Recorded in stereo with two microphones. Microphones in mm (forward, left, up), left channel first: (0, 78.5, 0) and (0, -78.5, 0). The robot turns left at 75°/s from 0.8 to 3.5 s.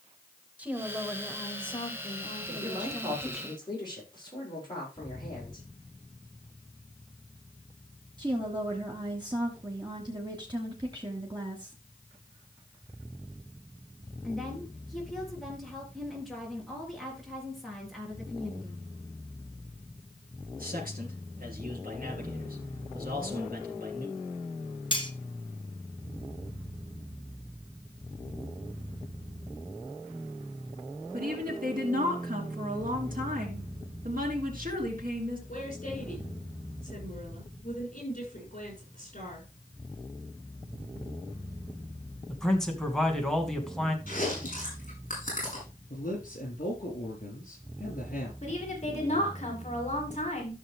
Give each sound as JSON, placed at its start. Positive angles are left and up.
{"t": 0.6, "sound": "a woman speaking", "azimuth_deg": -165, "distance_m": 1.4}
{"t": 2.5, "sound": "a man speaking", "azimuth_deg": -130, "distance_m": 8.0}
{"t": 8.2, "sound": "a woman speaking", "side_deg": -30, "distance_m": 1.3}
{"t": 14.2, "sound": "a woman speaking", "side_deg": 0, "distance_m": 4.0}
{"t": 20.6, "sound": "a man speaking", "side_deg": -65, "distance_m": 3.5}
{"t": 24.9, "sound": "cutlery clinking", "side_deg": 30, "distance_m": 1.2}
{"t": 31.1, "sound": "a woman speaking", "side_deg": -65, "distance_m": 3.0}
{"t": 35.5, "sound": "a woman speaking", "side_deg": 55, "distance_m": 6.5}
{"t": 42.3, "sound": "a man speaking", "side_deg": 5, "distance_m": 1.8}
{"t": 44.1, "sound": "chewing", "side_deg": 55, "distance_m": 6.0}
{"t": 45.9, "sound": "a man speaking", "side_deg": 60, "distance_m": 6.0}
{"t": 48.4, "sound": "a woman speaking", "side_deg": 45, "distance_m": 2.5}